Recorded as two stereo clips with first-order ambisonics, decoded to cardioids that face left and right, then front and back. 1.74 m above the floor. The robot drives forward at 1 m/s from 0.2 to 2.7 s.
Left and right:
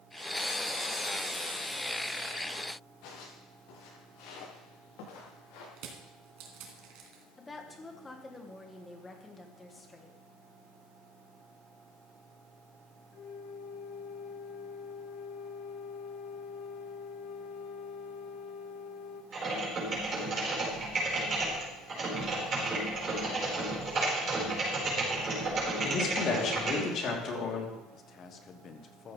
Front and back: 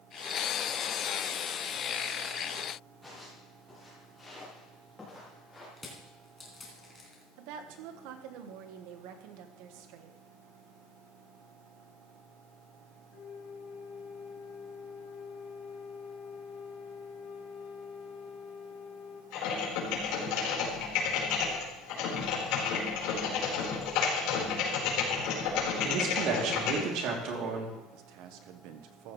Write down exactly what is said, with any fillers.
About two o'clock in the morning, they reckoned up their strength. In this connection, read the chapter on his task had been to follow.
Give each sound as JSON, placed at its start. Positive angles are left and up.
{"t": 3.0, "sound": "footsteps", "azimuth_deg": 95, "distance_m": 7.0}
{"t": 5.8, "sound": "crushing", "azimuth_deg": -80, "distance_m": 3.0}
{"t": 7.4, "sound": "a woman speaking", "azimuth_deg": 170, "distance_m": 1.5}
{"t": 13.1, "sound": "a flute", "azimuth_deg": 45, "distance_m": 1.3}
{"t": 19.3, "sound": "typing on a keyboard", "azimuth_deg": -25, "distance_m": 5.0}
{"t": 25.8, "sound": "a man speaking", "azimuth_deg": 145, "distance_m": 3.5}
{"t": 27.9, "sound": "a man speaking", "azimuth_deg": 150, "distance_m": 1.3}